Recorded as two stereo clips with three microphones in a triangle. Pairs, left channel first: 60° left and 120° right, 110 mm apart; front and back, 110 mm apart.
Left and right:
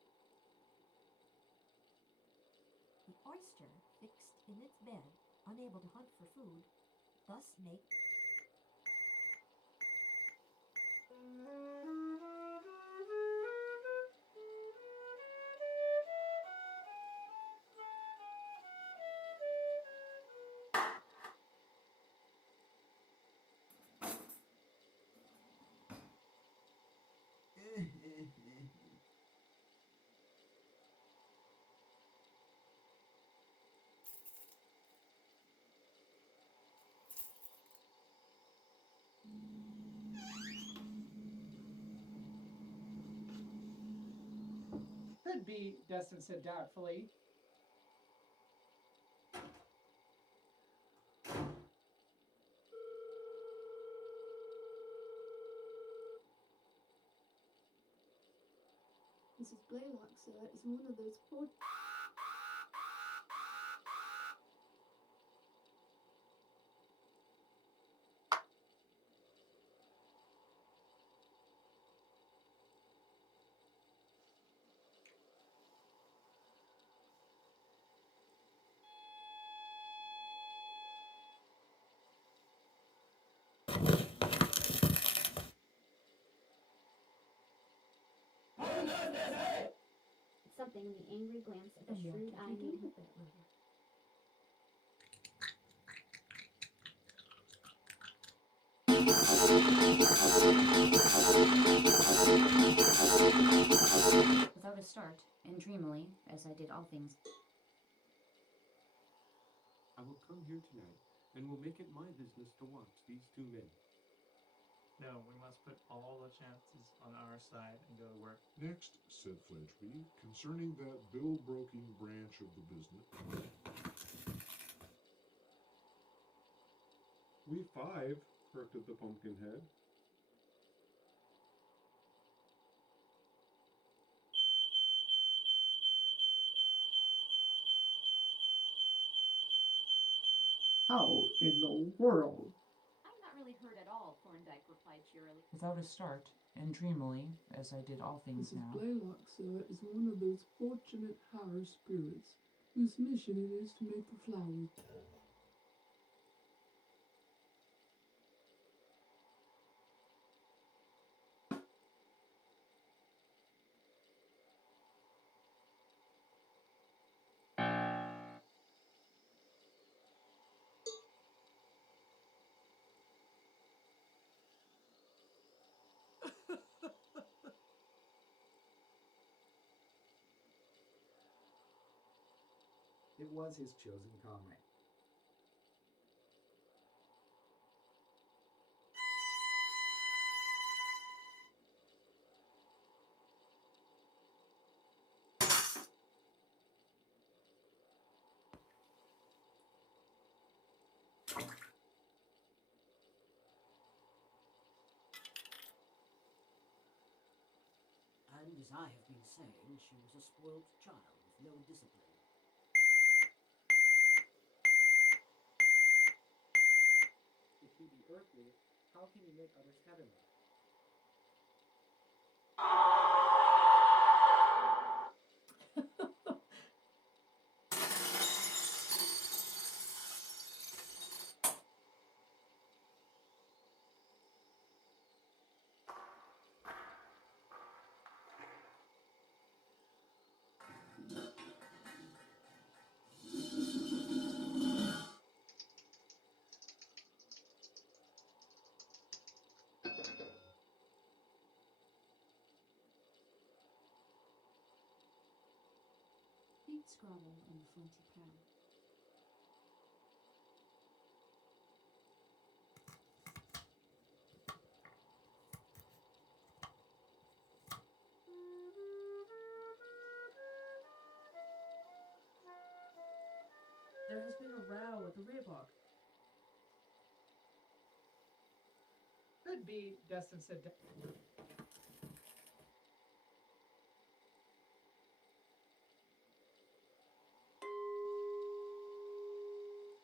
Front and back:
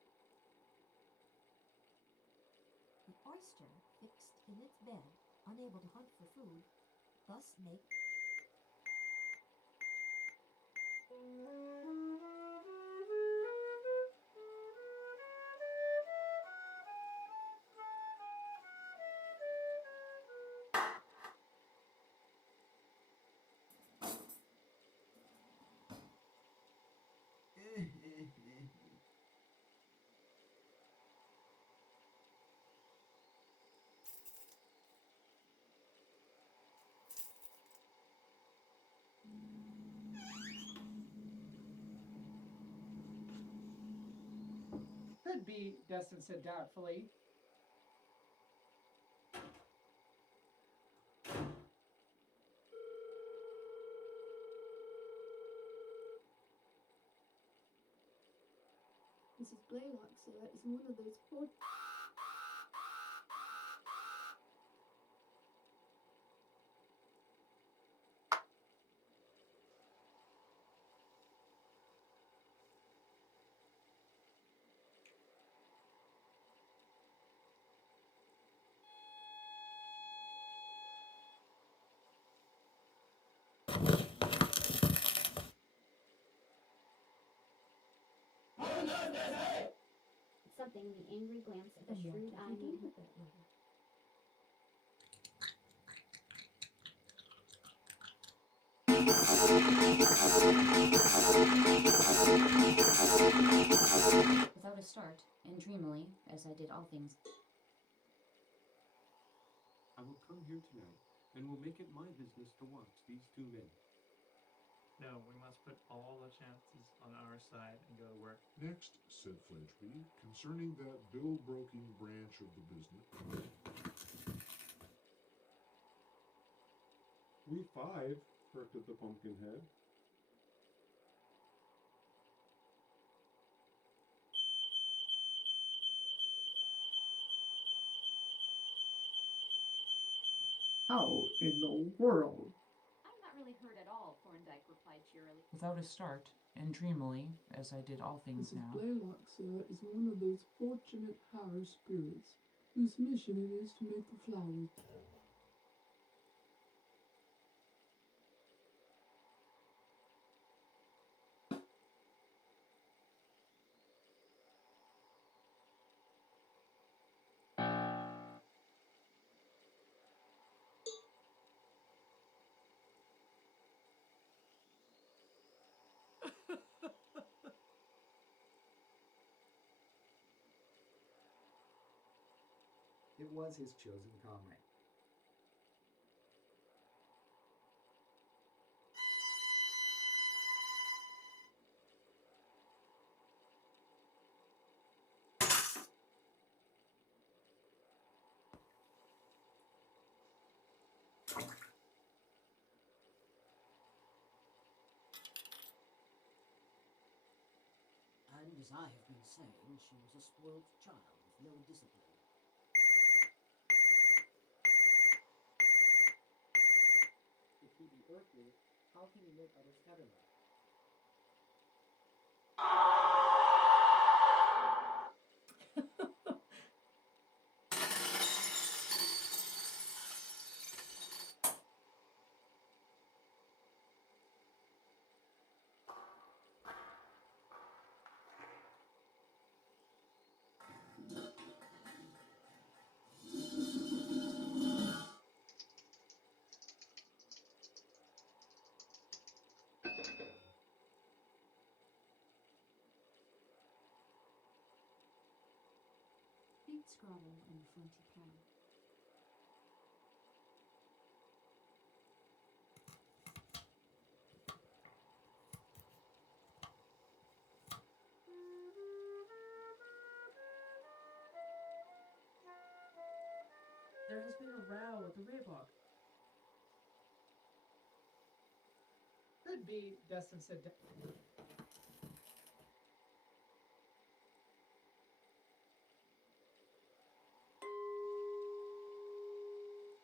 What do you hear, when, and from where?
3.1 s a woman speaking: straight ahead, 1.4 m
7.9 s an alarm: 120° left, 2.5 m
11.1 s a flute: 30° right, 2 m
14.3 s a flute: 120° right, 1.1 m
20.7 s a clap: 120° left, 1.2 m
23.7 s cutlery clinking: 165° left, 0.8 m
27.6 s laughter: 50° left, 1.6 m
34.0 s keys jangling: 105° left, 0.7 m
39.2 s a squeak: 65° right, 1.1 m
45.2 s a woman speaking: 130° right, 1.0 m
49.3 s a door slam: 65° right, 3 m
52.7 s a ringtone: 65° right, 2.5 m
59.4 s a woman speaking: 65° right, 2.0 m
61.6 s an alarm: 40° right, 1.7 m
68.3 s a clap: 140° right, 1.0 m
75.0 s a finger snap: 60° right, 3.5 m
78.8 s a violin: 55° right, 0.6 m
83.7 s tearing paper: 30° left, 0.6 m
88.6 s a shout: 45° right, 3.5 m
90.5 s a woman speaking: 55° right, 2.5 m
91.9 s a woman speaking: 45° right, 2.5 m
95.0 s chewing: 140° left, 0.9 m
98.9 s an alarm: 125° right, 1.0 m
104.5 s a woman speaking: 175° left, 1.6 m
107.2 s a cowbell: 70° right, 2.5 m
110.0 s a man speaking: 60° right, 1.3 m
115.0 s a man speaking: 70° right, 1.7 m
118.6 s a man speaking: 55° right, 1.8 m
123.1 s tearing paper: 50° right, 2 m
127.5 s a man speaking: 45° right, 3 m
134.3 s a fire alarm: straight ahead, 2 m
140.9 s a man speaking: 110° left, 2.5 m
143.0 s a woman speaking: 70° right, 1.4 m
145.5 s a woman speaking: 85° left, 1.4 m
148.4 s a woman speaking: 55° right, 1.8 m
154.8 s a clunk: 35° right, 3 m
161.5 s a snare drum: 15° right, 1.3 m
167.6 s a piano: 25° right, 0.5 m
170.9 s a cowbell: 5° left, 0.7 m
176.2 s a giggle: 105° left, 0.5 m
183.2 s a man speaking: 120° left, 2 m
188.9 s a violin: 50° right, 3 m
195.4 s breaking glass: 70° right, 2.5 m
198.5 s a splash: 40° right, 0.9 m
205.1 s a dropped coin: 140° left, 0.5 m
208.3 s a man speaking: 175° left, 1.3 m
212.8 s an alarm: 30° right, 1.3 m
217.6 s a man speaking: 35° right, 3 m
222.6 s a scream: 90° left, 1.3 m
225.5 s a giggle: 115° left, 1.6 m
227.7 s dishes clattering: 75° left, 0.9 m
231.4 s a pop: 150° left, 1.3 m
235.9 s footsteps: 30° right, 0.7 m; by 238.9 s 55° right, 2.5 m
240.6 s dishes clattering: 145° left, 1.2 m
245.5 s typing on a keyboard: 60° right, 3 m
249.8 s a bell: 110° left, 0.8 m
256.7 s a woman speaking: 75° right, 2.5 m
262.8 s chopping: straight ahead, 0.8 m
268.3 s a flute: 115° left, 0.7 m
274.1 s a woman speaking: 125° left, 2.5 m
279.4 s a woman speaking: 45° right, 1.8 m
280.8 s tearing paper: 50° right, 2.5 m
287.6 s a clink: 170° left, 0.6 m